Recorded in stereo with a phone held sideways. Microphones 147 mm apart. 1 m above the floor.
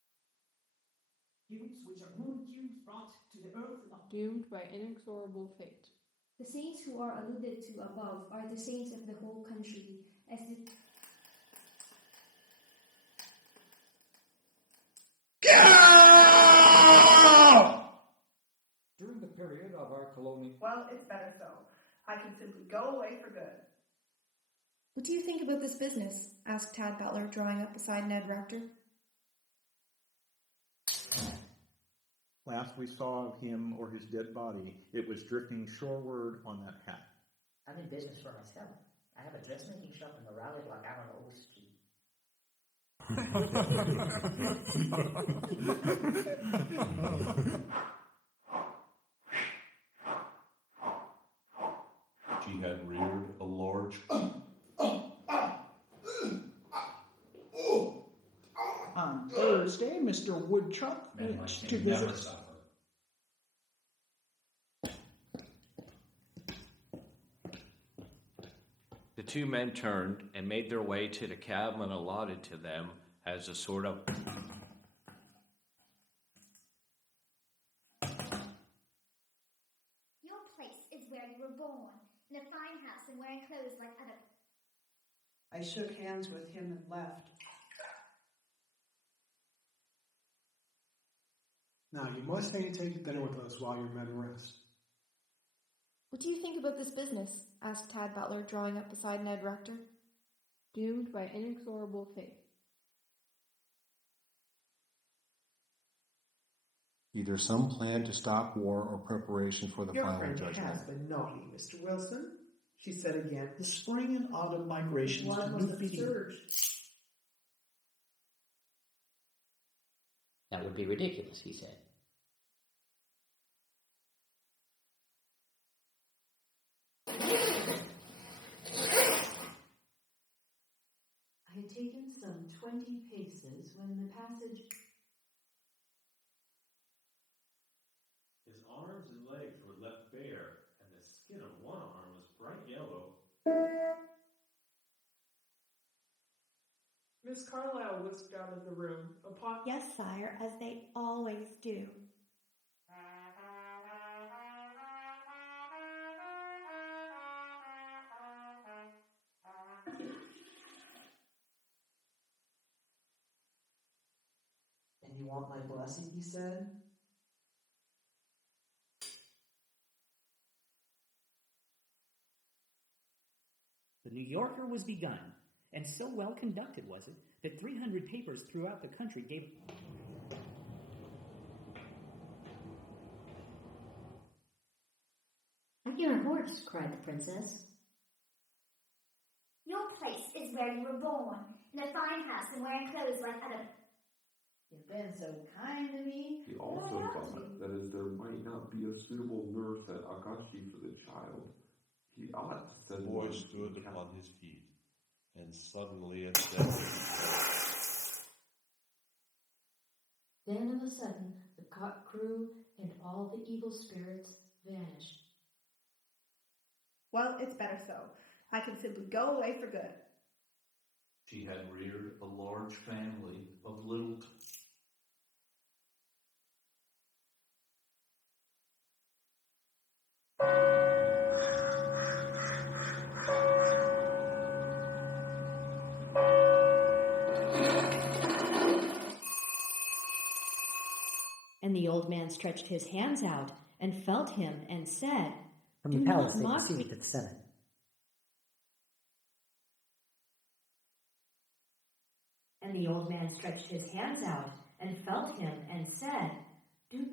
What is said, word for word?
Dunes, which are moon cubes brought to the earth, doomed by inexorable fate. The saints who are alluded to above are the saints of the whole country, as the during the period of our colonial. Well, it's better so. I can simply go away for good. What do you think about this business? Asked Tad Butler, drawing up beside Ned Rector. Last we saw of him or his dead body, it was drifting shoreward on that hat. I'm in business for myself. I have a dressmaking shop in the Raleigh block out on Old Street. She had reared a large... On Thursday, Mister Woodchuck needs to visit... The two men turned and made their way to the cabin allotted to them as a sort of... Your place is where you were born, in a fine house and wearing clothes like other... I shook hands with him and left. Now, you must stay and take dinner with us while your men rest. What do you think about this business? Asked Tad Butler, drawing up beside Ned Rector. Doomed by inexorable fate. Either some plan to stop war or preparation for the Your final judgment. Your friend has been naughty, Mister Wilson. She said again, the spring and autumn migrations to New Benin. That would be ridiculous, he said. I had taken some twenty paces when the passage... His arms and legs were left bare, and the skin of one arm was bright yellow. Miss Carlyle whisked out of the room. Upon yes, sire, as they always do. And you want my blessing, he said? The New Yorker was begun. And so well conducted was it that three hundred papers throughout the country gave... I hear a horse, cried the princess. Your place is where you were born, in a fine house and wearing clothes like other... You've been so kind to me. He also thought that as there might not be a suitable nurse at Agashi for the child, he ought to send... The boy stood upon his feet. And suddenly it said, then of a sudden the cock crew and all the evil spirits vanished. Well, it's better so. I can simply go away for good. She had reared a large family of little... And the old man stretched his hands out and felt him and said, from the palace they could see with the Senate. And the old man stretched his hands out and felt him and said,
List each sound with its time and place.
1.5 s a man speaking: 30° left (ahead or behind), 4 m
4.1 s a woman speaking: 30° left (ahead or behind), 0.8 m
6.4 s a woman speaking: 75° left (ahead or behind), 1.9 m
10.7 s frying: 55° left (ahead or behind), 1.7 m
15.4 s a scream: 70° right (ahead or behind), 0.7 m
19.0 s a man speaking: 40° right (ahead or behind), 1.0 m
20.6 s a woman speaking: 10° left (ahead or behind), 4.5 m
25.0 s a woman speaking: 75° right (ahead or behind), 0.9 m
30.9 s a hiss: 15° left (ahead or behind), 2.5 m
32.5 s a man speaking: 25° right (ahead or behind), 0.6 m
37.7 s a man speaking: 25° left (ahead or behind), 2.5 m
43.0 s laughter: 15° right (ahead or behind), 0.7 m
47.7 s a whoosh: 55° right (ahead or behind), 0.7 m
52.4 s a man speaking: 50° right (ahead or behind), 1.6 m
54.1 s a shout: centre (ahead or behind), 3 m
59.0 s a woman speaking: 45° left (ahead or behind), 0.9 m
61.1 s a man speaking: 30° left (ahead or behind), 4.5 m
64.8 s footsteps: 35° right (ahead or behind), 1.1 m; by 69.4 s 5° right (ahead or behind), 2.5 m
69.2 s a man speaking: 5° right (ahead or behind), 0.6 m
74.1 s a clunk: 15° left (ahead or behind), 0.9 m
80.2 s a woman speaking: 70° left (ahead or behind), 1.6 m
85.5 s a woman speaking: centre (ahead or behind), 3 m
87.4 s dripping: 65° left (ahead or behind), 2 m
91.9 s a man speaking: 25° left (ahead or behind), 1.7 m
96.1 s a woman speaking: 30° left (ahead or behind), 0.8 m
100.7 s a woman speaking: 30° left (ahead or behind), 0.5 m
107.1 s a man speaking: 35° right (ahead or behind), 0.6 m
109.9 s a woman speaking: 60° left (ahead or behind), 1.4 m
113.6 s a man speaking: 55° left (ahead or behind), 1.1 m
115.0 s a woman speaking: 60° left (ahead or behind), 1.4 m
116.5 s crumpling: 5° right (ahead or behind), 2.5 m
120.5 s a man speaking: 30° left (ahead or behind), 0.8 m
127.1 s a zipper: 30° left (ahead or behind), 1.2 m
131.5 s a woman speaking: 25° left (ahead or behind), 3 m
134.7 s a finger snap: 30° left (ahead or behind), 1.0 m
138.5 s a man speaking: 55° left (ahead or behind), 2.5 m
143.5 s a piano: 75° left (ahead or behind), 1.8 m
147.2 s a woman speaking: 10° left (ahead or behind), 3.5 m
149.7 s a woman speaking: 50° left (ahead or behind), 1.0 m
152.9 s a trumpet: 5° left (ahead or behind), 5 m
159.9 s a toilet flushing: 15° left (ahead or behind), 3 m
165.0 s a woman speaking: 35° left (ahead or behind), 4.5 m
169.0 s cutlery clinking: 5° left (ahead or behind), 1.3 m
174.1 s a man speaking: 60° right (ahead or behind), 0.5 m
179.6 s footsteps: centre (ahead or behind), 1.5 m; by 184.3 s 40° left (ahead or behind), 4.5 m
185.8 s a woman speaking: 55° left (ahead or behind), 1.8 m
189.7 s a woman speaking: 15° left (ahead or behind), 3.5 m
194.7 s a woman speaking: 45° left (ahead or behind), 2.5 m
196.5 s a man speaking: 15° left (ahead or behind), 1.9 m
202.9 s a man speaking: 50° left (ahead or behind), 0.8 m
206.3 s a splash: 25° right (ahead or behind), 1.3 m
210.5 s a woman speaking: 30° left (ahead or behind), 3 m
217.1 s a woman speaking: 65° left (ahead or behind), 0.9 m
221.3 s a man speaking: 25° left (ahead or behind), 3 m
224.4 s crumpling: 50° right (ahead or behind), 1.4 m
230.4 s a bell: 20° left (ahead or behind), 3 m
237.3 s crushing: 10° right (ahead or behind), 1.7 m
239.2 s a phone ringing: 55° left (ahead or behind), 1.9 m
241.6 s a woman speaking: 50° left (ahead or behind), 0.6 m
245.8 s a man speaking: 15° left (ahead or behind), 0.7 m
252.6 s a woman speaking: 15° left (ahead or behind), 3.5 m